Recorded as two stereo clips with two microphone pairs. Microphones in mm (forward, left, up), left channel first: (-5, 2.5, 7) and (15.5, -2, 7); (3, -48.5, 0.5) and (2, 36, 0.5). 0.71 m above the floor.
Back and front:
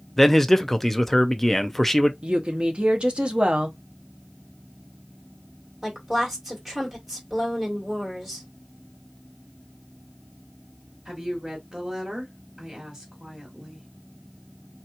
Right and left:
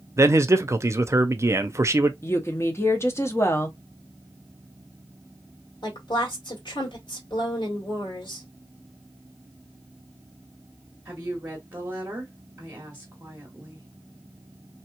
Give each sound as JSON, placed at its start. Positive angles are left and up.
{"t": 0.2, "sound": "a man speaking", "azimuth_deg": 95, "distance_m": 0.5}
{"t": 2.2, "sound": "a woman speaking", "azimuth_deg": -35, "distance_m": 0.8}
{"t": 5.8, "sound": "a woman speaking", "azimuth_deg": -80, "distance_m": 1.8}
{"t": 11.1, "sound": "a woman speaking", "azimuth_deg": 25, "distance_m": 1.3}